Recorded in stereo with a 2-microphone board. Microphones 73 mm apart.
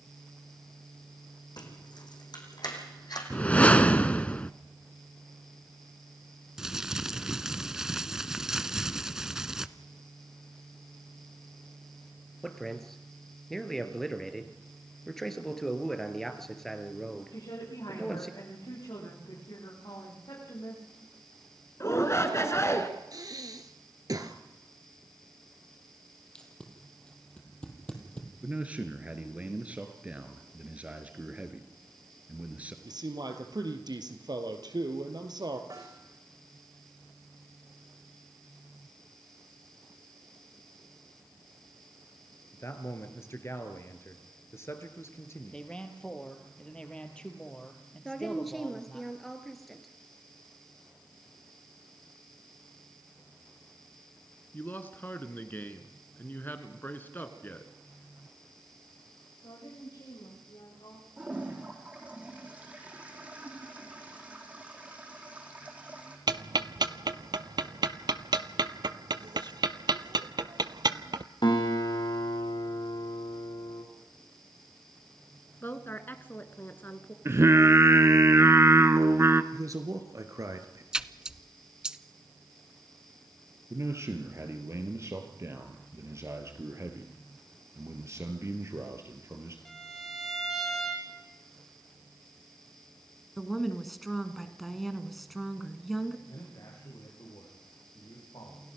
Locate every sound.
1.6 s keys jangling: 75° left (ahead or behind), 4.5 m; by 3.2 s 65° left (ahead or behind), 4 m
3.3 s a whoosh: 20° left (ahead or behind), 0.6 m
6.6 s crumpling: 10° right (ahead or behind), 0.7 m
12.4 s a man speaking: 5° left (ahead or behind), 2 m
17.3 s a woman speaking: 65° left (ahead or behind), 9 m
21.8 s a shout: 40° left (ahead or behind), 2 m
23.1 s breathing: 60° right (ahead or behind), 1.7 m
26.4 s tape being pulled: 10° left (ahead or behind), 3 m
28.4 s a man speaking: 20° right (ahead or behind), 2.5 m
32.9 s a man speaking: 70° right (ahead or behind), 2.5 m
35.7 s a snare drum: 55° right (ahead or behind), 6.5 m
42.5 s a man speaking: 35° left (ahead or behind), 2.5 m
45.5 s a man speaking: 15° left (ahead or behind), 3 m
48.0 s a woman speaking: centre (ahead or behind), 1.9 m
54.5 s a man speaking: 25° left (ahead or behind), 1.7 m
59.4 s a woman speaking: 70° left (ahead or behind), 8.5 m
61.2 s a toilet flushing: 20° right (ahead or behind), 4 m
66.3 s ticking: 75° right (ahead or behind), 0.7 m
71.4 s a guitar: 85° left, 5 m
75.6 s a woman speaking: 25° left (ahead or behind), 1.5 m
77.2 s singing: 40° right (ahead or behind), 0.9 m
79.5 s a man speaking: 50° right (ahead or behind), 2.5 m
80.9 s a splash: 10° right (ahead or behind), 0.5 m
83.7 s a man speaking: 40° right (ahead or behind), 3 m
89.7 s a violin: 5° left (ahead or behind), 4 m
93.4 s a woman speaking: centre (ahead or behind), 1.6 m
96.3 s a man speaking: 80° left, 7.5 m